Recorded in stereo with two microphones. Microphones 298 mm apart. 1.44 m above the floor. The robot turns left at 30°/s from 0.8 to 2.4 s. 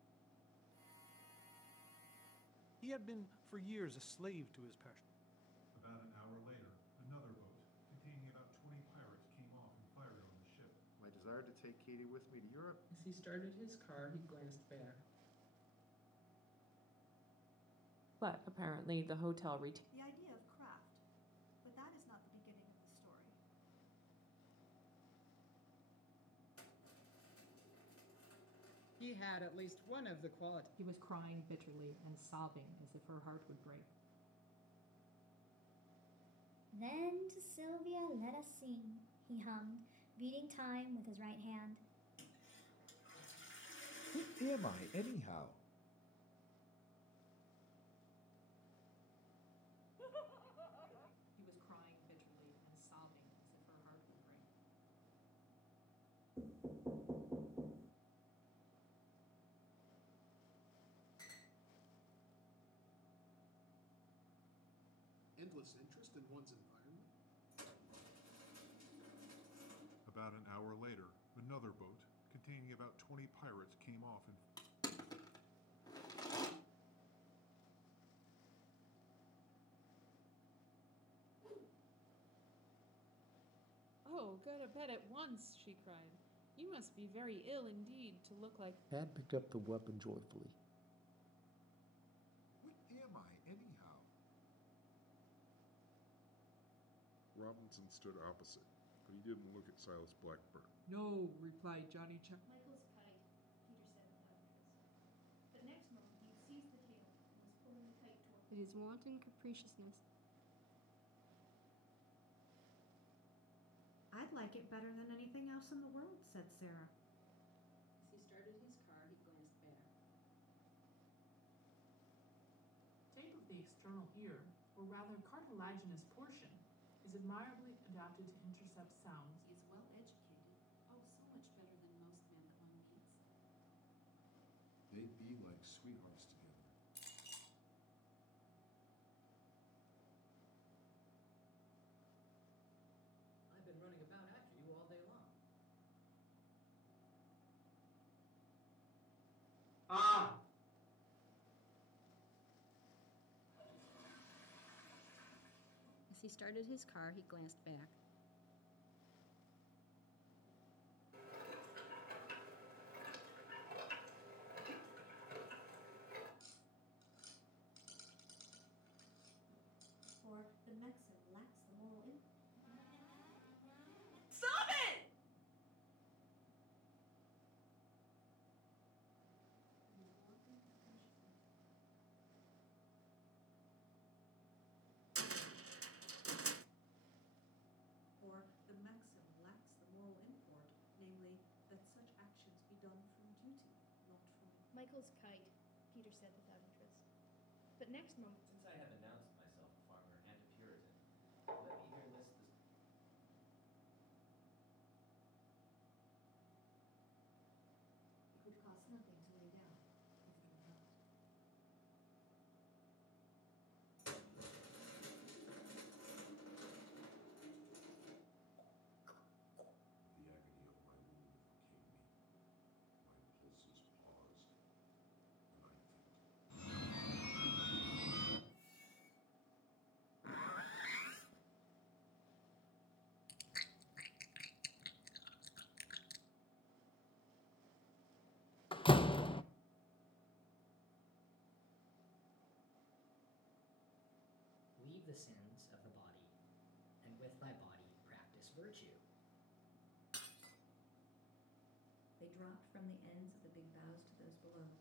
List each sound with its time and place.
2.8 s a man speaking: centre (ahead or behind), 0.5 m
5.7 s a man speaking: 85° left, 5 m
11.0 s a man speaking: 65° left (ahead or behind), 1.2 m
12.9 s a woman speaking: 5° left (ahead or behind), 6 m
18.2 s a woman speaking: 15° right (ahead or behind), 1.0 m
19.9 s a woman speaking: 80° left, 2 m
26.6 s keys jangling: 50° left (ahead or behind), 4.5 m
29.0 s a woman speaking: 40° left (ahead or behind), 1.2 m
30.8 s a woman speaking: 70° right (ahead or behind), 0.9 m
36.7 s a woman speaking: 25° right (ahead or behind), 1.7 m
42.2 s a toilet flushing: 40° left (ahead or behind), 1.8 m
44.1 s a man speaking: 25° left (ahead or behind), 0.8 m
50.0 s laughter: 5° left (ahead or behind), 1.2 m
51.4 s a woman speaking: 65° left (ahead or behind), 2.5 m
56.4 s knocking: 10° right (ahead or behind), 0.9 m
61.2 s a clink: 15° left (ahead or behind), 5.5 m
65.4 s a man speaking: 60° right (ahead or behind), 1.9 m
67.5 s keys jangling: 60° left (ahead or behind), 7.5 m
70.1 s a man speaking: 70° left (ahead or behind), 0.8 m
74.6 s crushing: 15° left (ahead or behind), 2.5 m
81.4 s a whoosh: centre (ahead or behind), 6 m
84.0 s a woman speaking: 20° right (ahead or behind), 1.0 m
88.9 s a man speaking: 15° right (ahead or behind), 0.9 m
92.6 s a man speaking: 80° left, 1.1 m
97.3 s a man speaking: 50° left (ahead or behind), 0.8 m
100.9 s a woman speaking: 60° right (ahead or behind), 0.9 m
102.5 s a woman speaking: 20° right (ahead or behind), 10 m
108.5 s a woman speaking: 65° right (ahead or behind), 0.8 m
114.1 s a woman speaking: 50° left (ahead or behind), 1.4 m
118.0 s a woman speaking: 25° left (ahead or behind), 5.5 m
123.1 s a woman speaking: 10° left (ahead or behind), 5 m
129.4 s a woman speaking: 80° left, 3.5 m
134.9 s a man speaking: 85° left, 2 m
136.9 s a clink: 35° left (ahead or behind), 3 m
143.5 s a man speaking: 45° left (ahead or behind), 5 m
149.9 s a scream: 5° left (ahead or behind), 3.5 m
153.5 s a toilet flushing: 10° left (ahead or behind), 4.5 m
156.1 s a woman speaking: 55° left (ahead or behind), 0.6 m
161.1 s dishes clattering: 30° right (ahead or behind), 3.5 m
166.4 s tapping: 40° right (ahead or behind), 8 m
170.2 s a woman speaking: 20° right (ahead or behind), 8.5 m
172.4 s a cupboard door: 5° left (ahead or behind), 8 m
174.3 s a shout: 5° right (ahead or behind), 3 m
179.9 s a woman speaking: 5° left (ahead or behind), 9 m
185.2 s a cupboard door: 50° right (ahead or behind), 0.5 m
188.2 s a woman speaking: 50° left (ahead or behind), 4 m
194.7 s a woman speaking: 25° left (ahead or behind), 1.8 m
198.5 s a man speaking: 15° right (ahead or behind), 9.5 m
201.5 s tapping: 30° right (ahead or behind), 3.5 m
208.3 s a woman speaking: 60° left (ahead or behind), 3.5 m
214.0 s keys jangling: 55° left (ahead or behind), 3.5 m
218.6 s ticking: 45° left (ahead or behind), 5.5 m
220.0 s a man speaking: 75° left (ahead or behind), 5.5 m
226.5 s a phone ringing: 70° left (ahead or behind), 1.4 m
228.5 s a squeak: 10° right (ahead or behind), 9.5 m
230.2 s a zipper: 40° left (ahead or behind), 0.9 m
233.3 s chewing: 30° left (ahead or behind), 0.6 m
238.7 s a door slam: 15° left (ahead or behind), 0.6 m
244.8 s a man speaking: 45° left (ahead or behind), 4 m
250.1 s breaking glass: 55° left (ahead or behind), 4 m
252.2 s a woman speaking: 40° left (ahead or behind), 2.5 m